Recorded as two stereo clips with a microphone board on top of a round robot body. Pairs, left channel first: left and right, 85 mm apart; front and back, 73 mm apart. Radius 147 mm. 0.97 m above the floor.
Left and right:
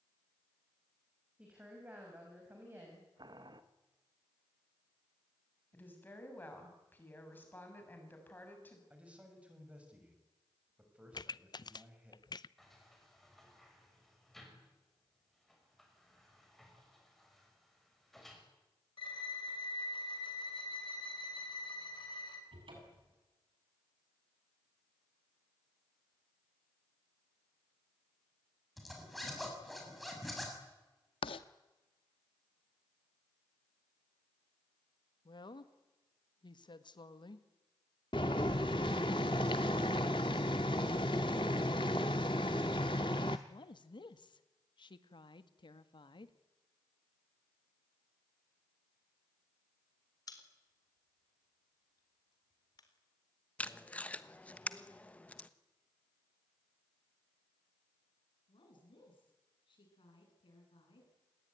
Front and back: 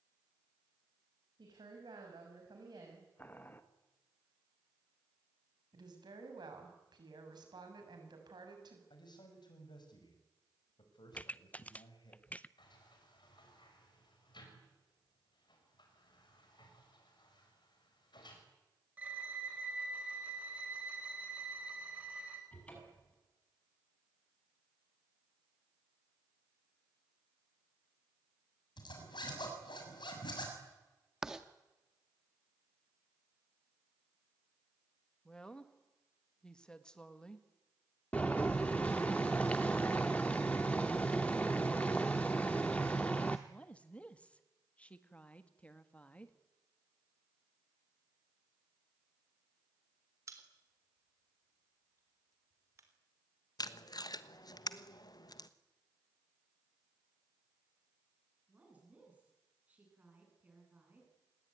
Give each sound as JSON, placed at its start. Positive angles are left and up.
{"t": 1.4, "sound": "a woman speaking", "azimuth_deg": -165, "distance_m": 5.5}
{"t": 3.2, "sound": "boiling", "azimuth_deg": -65, "distance_m": 2.0}
{"t": 5.7, "sound": "a woman speaking", "azimuth_deg": 160, "distance_m": 7.0}
{"t": 8.9, "sound": "a man speaking", "azimuth_deg": -15, "distance_m": 6.0}
{"t": 11.1, "sound": "a pop", "azimuth_deg": 70, "distance_m": 0.8}
{"t": 12.6, "sound": "a sliding door", "azimuth_deg": 5, "distance_m": 6.0}
{"t": 19.0, "sound": "a violin", "azimuth_deg": 110, "distance_m": 5.0}
{"t": 22.5, "sound": "a cupboard door", "azimuth_deg": -70, "distance_m": 6.5}
{"t": 28.8, "sound": "a zipper", "azimuth_deg": 5, "distance_m": 6.5}
{"t": 31.2, "sound": "writing", "azimuth_deg": 95, "distance_m": 0.8}
{"t": 35.2, "sound": "a woman speaking", "azimuth_deg": 80, "distance_m": 2.0}
{"t": 38.1, "sound": "boiling", "azimuth_deg": 75, "distance_m": 0.5}
{"t": 43.5, "sound": "a woman speaking", "azimuth_deg": 75, "distance_m": 1.8}
{"t": 50.3, "sound": "a pop", "azimuth_deg": 135, "distance_m": 3.5}
{"t": 53.6, "sound": "tape being pulled", "azimuth_deg": 20, "distance_m": 1.4}
{"t": 58.5, "sound": "a woman speaking", "azimuth_deg": 110, "distance_m": 9.0}